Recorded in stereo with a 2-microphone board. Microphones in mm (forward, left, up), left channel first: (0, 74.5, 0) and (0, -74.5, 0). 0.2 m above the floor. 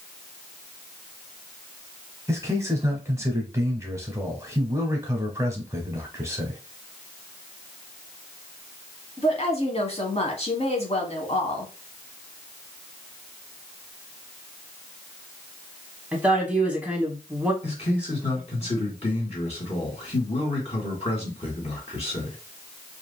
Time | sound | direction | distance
2.3 | a man speaking | 20° right (ahead or behind) | 1.0 m
9.2 | a woman speaking | 45° left (ahead or behind) | 1.3 m
16.1 | a woman speaking | 10° right (ahead or behind) | 1.6 m
17.6 | a man speaking | 45° left (ahead or behind) | 2.5 m